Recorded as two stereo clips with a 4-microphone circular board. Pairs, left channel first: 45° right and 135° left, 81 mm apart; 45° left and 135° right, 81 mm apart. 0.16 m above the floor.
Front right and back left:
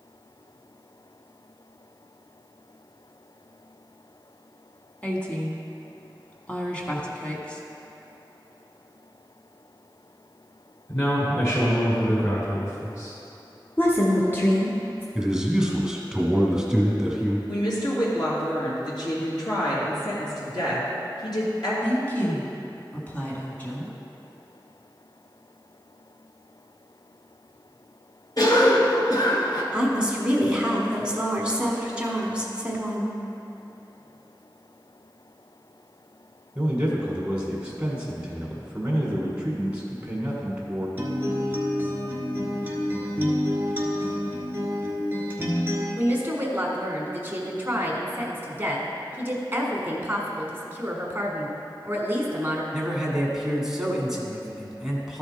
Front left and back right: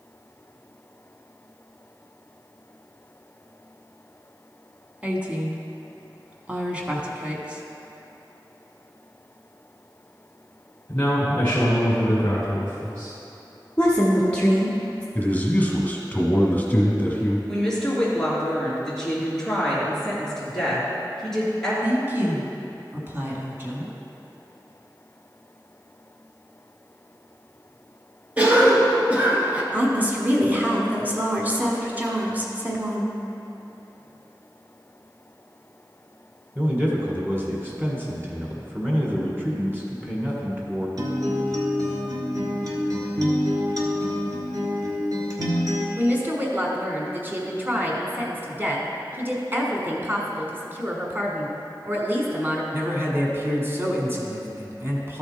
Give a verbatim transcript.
eighteen. Irish batter cakes. Now I shall warn the regard with this. Listen, little tree. It is useless to warn the student that he... When Mister Whitlock learned that she had been tried and sentenced to death, he did... Uh, thank you, replied Ojo. I must really have those large Sèvres jars, said one. The only difficulty was the expense entailed, for many of the retreatants could pay nothing toward... When Mister Whitlock learned that she had been tried and sentenced to death, he did everything possible to secure her pardon, or at least the monarch. Never had they appeared so insignificant and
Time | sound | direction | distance
5.0 | a woman speaking | 95° right | 1.2 m
10.9 | a man speaking | 15° right | 2 m
13.8 | a woman speaking | 15° right | 1.1 m
15.2 | a man speaking | 65° left | 1.2 m
17.5 | a woman speaking | 35° right | 3 m
21.8 | a woman speaking | 100° right | 1.9 m
28.4 | a cough | 65° right | 2.0 m
29.7 | a woman speaking | 165° right | 1.3 m
36.5 | a man speaking | 165° right | 1.8 m
41.0 | a guitar | 165° right | 1.5 m
46.0 | a woman speaking | straight behind | 1.3 m
52.7 | a man speaking | 150° right | 1.5 m